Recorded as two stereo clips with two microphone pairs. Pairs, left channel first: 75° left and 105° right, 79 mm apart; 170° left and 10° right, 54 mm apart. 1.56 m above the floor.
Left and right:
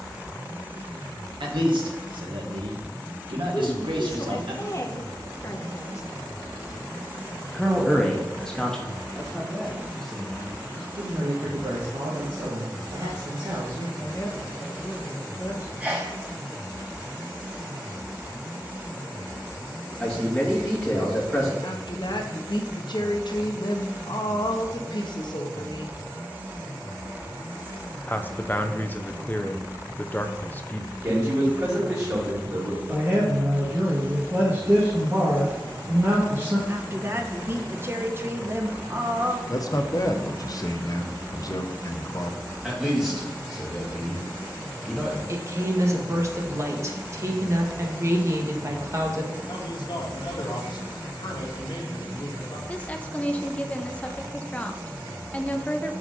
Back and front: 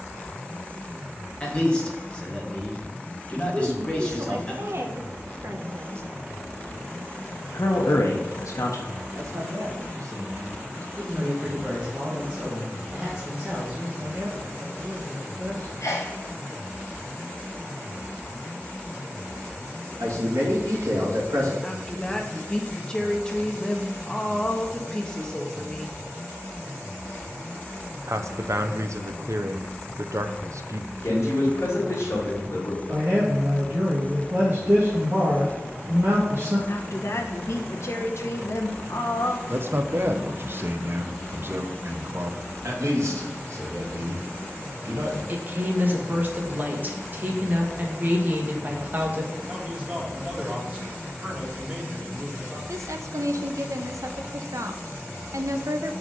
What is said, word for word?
At least, said Edmund, do not disgrace yourself. At- okay, Ferdinand. Colonel Uri, a Scotch call. That's not bad, said Edmund. Even though you're pretty very small and so the hats themselves look like everything. I see many details at present. After that, the big cherry tree went all to pieces over me. Past the boundaries of the clearing, the darkness deep. Genji was presently sheltered in the wood. I had my jury with less disembark. Not the sun. After that, we beat the cherry tree, then all. That's not bad, don't you see, man? Observe and crop. At least, said Edmund. You know, it came as a burst of light, taken up and radiated by clouds of. Another officer, Colonel, the major, this explanation given, the subject was dropped, and no further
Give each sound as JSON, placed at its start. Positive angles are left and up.
{"t": 1.4, "sound": "a man speaking", "azimuth_deg": -115, "distance_m": 1.9}
{"t": 3.5, "sound": "a woman speaking", "azimuth_deg": 25, "distance_m": 1.1}
{"t": 7.5, "sound": "a man speaking", "azimuth_deg": 155, "distance_m": 1.0}
{"t": 9.1, "sound": "a man speaking", "azimuth_deg": -10, "distance_m": 2.0}
{"t": 11.0, "sound": "a man speaking", "azimuth_deg": -80, "distance_m": 1.4}
{"t": 14.0, "sound": "a man speaking", "azimuth_deg": 20, "distance_m": 1.7}
{"t": 15.8, "sound": "a sneeze", "azimuth_deg": 180, "distance_m": 0.6}
{"t": 20.0, "sound": "a man speaking", "azimuth_deg": -15, "distance_m": 2.5}
{"t": 21.6, "sound": "a woman speaking", "azimuth_deg": 95, "distance_m": 1.0}
{"t": 28.1, "sound": "a man speaking", "azimuth_deg": 10, "distance_m": 0.6}
{"t": 31.0, "sound": "a man speaking", "azimuth_deg": -155, "distance_m": 2.5}
{"t": 32.9, "sound": "a man speaking", "azimuth_deg": -45, "distance_m": 1.6}
{"t": 36.7, "sound": "a woman speaking", "azimuth_deg": -165, "distance_m": 1.0}
{"t": 39.5, "sound": "a man speaking", "azimuth_deg": 35, "distance_m": 0.8}
{"t": 42.6, "sound": "a man speaking", "azimuth_deg": -20, "distance_m": 3.0}
{"t": 45.3, "sound": "a woman speaking", "azimuth_deg": -55, "distance_m": 1.5}
{"t": 49.5, "sound": "a man speaking", "azimuth_deg": 55, "distance_m": 2.0}
{"t": 52.7, "sound": "a woman speaking", "azimuth_deg": 5, "distance_m": 0.7}